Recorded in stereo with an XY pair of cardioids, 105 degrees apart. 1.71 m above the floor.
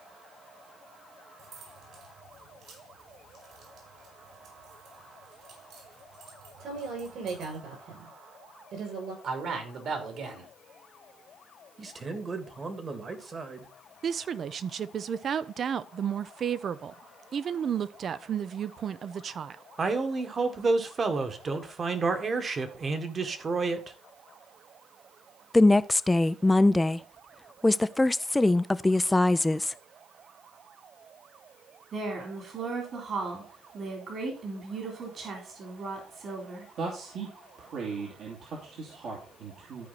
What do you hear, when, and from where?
1.4 s keys jangling: 65° right, 5.5 m
6.6 s a woman speaking: 65° right, 6.5 m
9.2 s a man speaking: 65° right, 3 m
11.8 s a man speaking: 35° right, 1.8 m
14.0 s a woman speaking: 50° right, 0.6 m
19.8 s a man speaking: 35° right, 1.6 m
25.5 s a woman speaking: 15° left, 0.5 m
31.9 s a woman speaking: 55° right, 3.5 m
36.8 s a man speaking: 65° right, 2.5 m